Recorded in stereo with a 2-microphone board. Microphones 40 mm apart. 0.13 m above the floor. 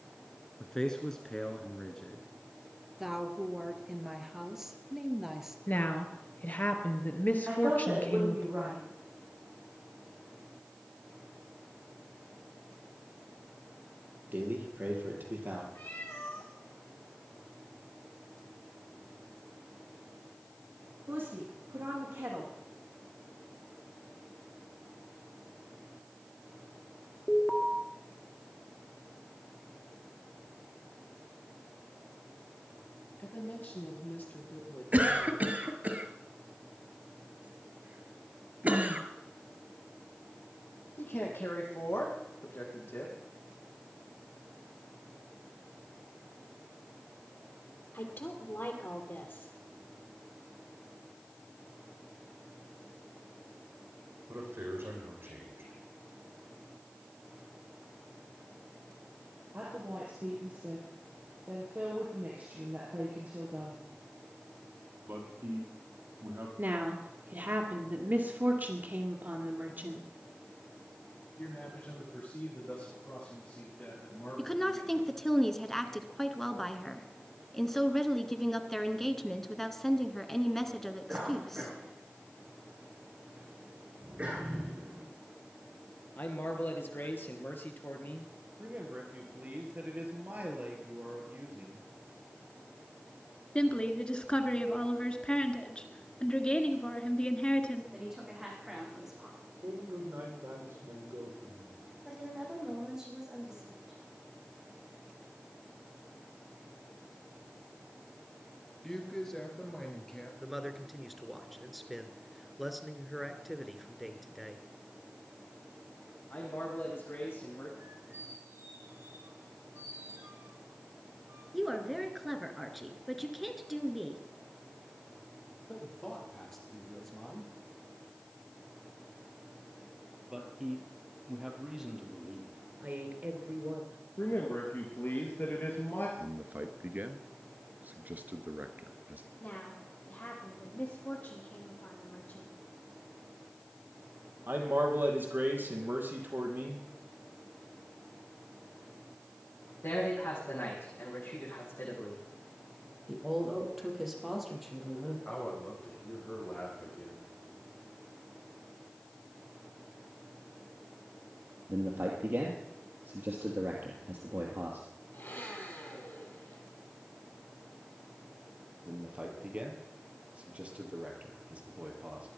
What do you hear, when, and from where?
0.6 s a man speaking: 20° left (ahead or behind), 1.3 m
3.0 s a woman speaking: 10° right (ahead or behind), 2 m
5.7 s a woman speaking: 45° left (ahead or behind), 1.8 m
7.5 s a woman speaking: 35° right (ahead or behind), 7.5 m
14.3 s a man speaking: 50° right (ahead or behind), 4 m
15.8 s a cat meowing: 80° left, 3.5 m
21.1 s a woman speaking: 60° right (ahead or behind), 8 m
27.3 s an alarm: 10° left (ahead or behind), 1.4 m
33.2 s a woman speaking: 60° left (ahead or behind), 3 m
34.9 s a cough: 40° right (ahead or behind), 2.0 m
41.0 s a man speaking: 70° left (ahead or behind), 5 m
47.9 s a woman speaking: 60° left (ahead or behind), 3 m
54.3 s a man speaking: 75° right (ahead or behind), 6 m
59.5 s a woman speaking: 40° right (ahead or behind), 3.5 m
65.1 s a man speaking: 70° right (ahead or behind), 4 m
66.6 s a woman speaking: 55° right (ahead or behind), 1.9 m
71.4 s a man speaking: 30° left (ahead or behind), 8.5 m
74.4 s a woman speaking: 10° left (ahead or behind), 1.3 m
81.1 s a cough: 35° right (ahead or behind), 8 m
86.2 s a man speaking: 60° left (ahead or behind), 2.5 m
88.6 s a man speaking: 40° right (ahead or behind), 3 m
93.5 s a woman speaking: 25° left (ahead or behind), 1.6 m
97.9 s a woman speaking: 10° right (ahead or behind), 7.5 m
99.6 s a man speaking: 75° right (ahead or behind), 5.5 m
102.0 s a woman speaking: 15° right (ahead or behind), 8 m
108.8 s a man speaking: 10° left (ahead or behind), 3 m
110.4 s a man speaking: centre (ahead or behind), 1.5 m
116.3 s a man speaking: 60° left (ahead or behind), 8 m
117.8 s a squeak: 80° right, 3 m
121.5 s a woman speaking: centre (ahead or behind), 2.0 m
125.7 s a man speaking: 15° left (ahead or behind), 4.5 m
130.3 s a man speaking: 15° right (ahead or behind), 4 m
132.8 s a woman speaking: 45° right (ahead or behind), 2.5 m
134.2 s a man speaking: 55° left (ahead or behind), 2.5 m
136.2 s a man speaking: 45° right (ahead or behind), 1.5 m
139.4 s a woman speaking: 45° left (ahead or behind), 5 m
144.5 s a man speaking: 55° right (ahead or behind), 3.5 m
149.8 s a man speaking: 70° left (ahead or behind), 6.5 m
153.1 s a woman speaking: 5° right (ahead or behind), 4.5 m
155.2 s a man speaking: 30° left (ahead or behind), 8.5 m
161.7 s a man speaking: 65° right (ahead or behind), 2 m
165.1 s a blender: 55° left (ahead or behind), 3.5 m
168.8 s a man speaking: 35° right (ahead or behind), 3.5 m